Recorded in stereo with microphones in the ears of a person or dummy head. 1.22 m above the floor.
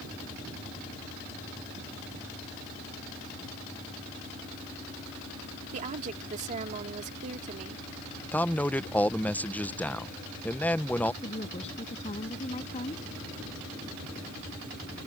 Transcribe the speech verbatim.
The object of the ceremony was clear to me. Tom noted all the messages down, and then when all... Did you wish me to tell him that he might come?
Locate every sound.
5.7 s a woman speaking: 45° right (ahead or behind)
8.3 s a man speaking: 5° left (ahead or behind)
11.2 s a woman speaking: 30° left (ahead or behind)